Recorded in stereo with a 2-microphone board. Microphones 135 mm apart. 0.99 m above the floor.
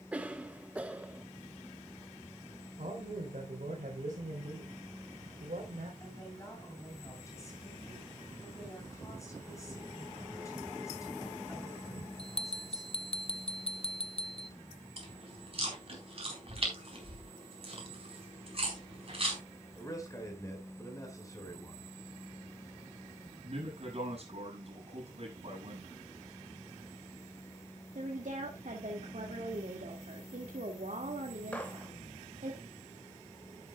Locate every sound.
0.1 s a cough: 10° right (ahead or behind), 0.6 m
2.8 s a man speaking: 70° right (ahead or behind), 3.5 m
6.0 s a woman speaking: 25° left (ahead or behind), 8 m
12.2 s a bell: 45° left (ahead or behind), 0.5 m
15.0 s chewing: 45° right (ahead or behind), 4 m
19.8 s a man speaking: 25° left (ahead or behind), 4.5 m
23.4 s a man speaking: 50° right (ahead or behind), 7 m
27.9 s a woman speaking: 65° right (ahead or behind), 2.0 m
31.5 s a gunshot: 10° left (ahead or behind), 2 m